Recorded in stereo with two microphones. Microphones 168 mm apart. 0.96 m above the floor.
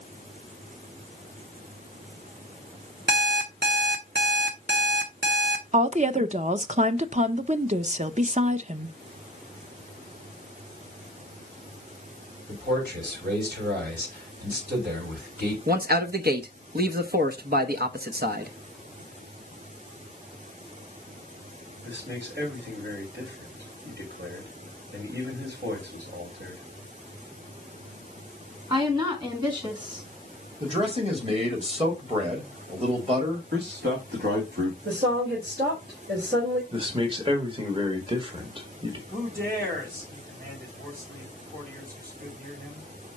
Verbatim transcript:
All the other dolls climbed upon the windowsill beside him. The portress raised her eyes and stood there with gate. Once out of the gate, leave the forest by the opposite side. This makes everything very different, he declared, and even his voice was altered. I am not ambitious. The dressing is made of soaked bread, a little butter. Chris stopped the dried fruit. The song had stopped, and suddenly... This makes everything very different. You do. Who dares? He demanded hoarsely of the courtiers who stood near him.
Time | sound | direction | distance
3.1 | an alarm clock | 80° right | 1.1 m
5.7 | a woman speaking | 40° right (ahead or behind) | 0.6 m
12.5 | a man speaking | 65° right (ahead or behind) | 5 m
15.7 | a man speaking | 60° right (ahead or behind) | 0.8 m
21.8 | a man speaking | 70° right (ahead or behind) | 4.5 m
28.7 | a woman speaking | 25° right (ahead or behind) | 3 m
30.6 | a man speaking | 35° right (ahead or behind) | 2.5 m
33.5 | a man speaking | 75° right (ahead or behind) | 1.9 m
34.9 | a woman speaking | 70° right (ahead or behind) | 3 m
36.7 | a man speaking | 30° right (ahead or behind) | 1.6 m
39.1 | a man speaking | 55° right (ahead or behind) | 4 m